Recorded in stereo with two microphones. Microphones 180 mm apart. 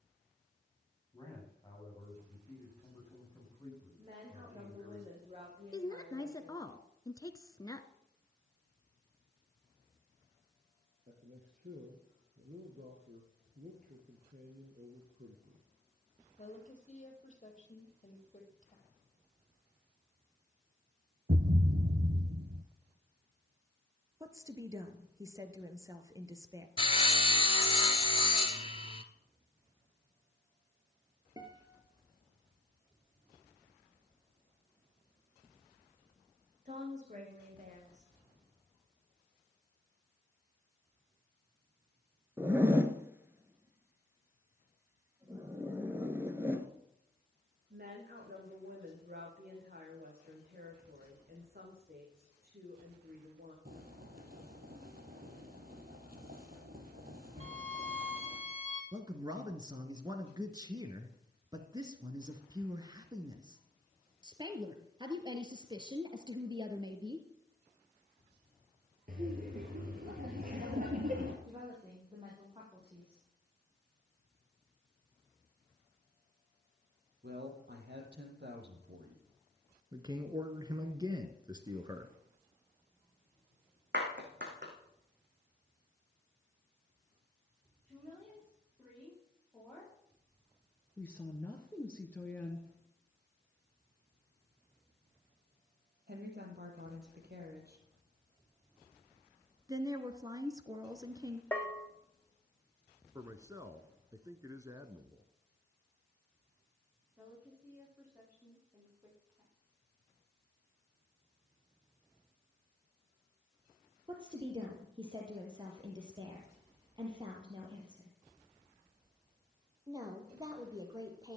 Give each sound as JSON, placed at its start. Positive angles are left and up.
{"t": 1.1, "sound": "a man speaking", "side_deg": 20, "distance_m": 10.0}
{"t": 4.0, "sound": "a woman speaking", "side_deg": -35, "distance_m": 6.0}
{"t": 5.7, "sound": "a woman speaking", "side_deg": 20, "distance_m": 1.2}
{"t": 11.1, "sound": "a man speaking", "side_deg": -50, "distance_m": 2.5}
{"t": 16.4, "sound": "a woman speaking", "side_deg": 40, "distance_m": 3.5}
{"t": 21.3, "sound": "a thud", "side_deg": -70, "distance_m": 0.9}
{"t": 24.2, "sound": "a woman speaking", "side_deg": -20, "distance_m": 2.0}
{"t": 26.8, "sound": "sawing", "side_deg": 30, "distance_m": 1.2}
{"t": 31.4, "sound": "a guitar", "side_deg": -20, "distance_m": 2.5}
{"t": 36.6, "sound": "a woman speaking", "side_deg": -40, "distance_m": 6.5}
{"t": 42.4, "sound": "a zipper", "side_deg": -15, "distance_m": 1.3}
{"t": 47.7, "sound": "a woman speaking", "side_deg": -55, "distance_m": 7.0}
{"t": 53.6, "sound": "boiling", "side_deg": -55, "distance_m": 3.5}
{"t": 57.4, "sound": "a violin", "side_deg": 35, "distance_m": 3.0}
{"t": 58.9, "sound": "a man speaking", "side_deg": -25, "distance_m": 2.0}
{"t": 64.2, "sound": "a woman speaking", "side_deg": -25, "distance_m": 2.0}
{"t": 69.1, "sound": "laughter", "side_deg": -50, "distance_m": 2.5}
{"t": 71.4, "sound": "a woman speaking", "side_deg": -30, "distance_m": 5.5}
{"t": 77.2, "sound": "a woman speaking", "side_deg": -65, "distance_m": 4.0}
{"t": 79.9, "sound": "a man speaking", "side_deg": -25, "distance_m": 1.5}
{"t": 83.9, "sound": "a clap", "side_deg": -80, "distance_m": 5.0}
{"t": 87.8, "sound": "a woman speaking", "side_deg": 5, "distance_m": 8.5}
{"t": 91.0, "sound": "a woman speaking", "side_deg": 10, "distance_m": 2.0}
{"t": 96.1, "sound": "a woman speaking", "side_deg": -65, "distance_m": 4.5}
{"t": 99.7, "sound": "a woman speaking", "side_deg": -20, "distance_m": 1.5}
{"t": 101.5, "sound": "a bell", "side_deg": 10, "distance_m": 3.0}
{"t": 103.2, "sound": "a man speaking", "side_deg": -20, "distance_m": 1.2}
{"t": 107.2, "sound": "a woman speaking", "side_deg": -10, "distance_m": 8.5}
{"t": 114.1, "sound": "a woman speaking", "side_deg": -25, "distance_m": 3.0}
{"t": 119.9, "sound": "a woman speaking", "side_deg": -20, "distance_m": 3.5}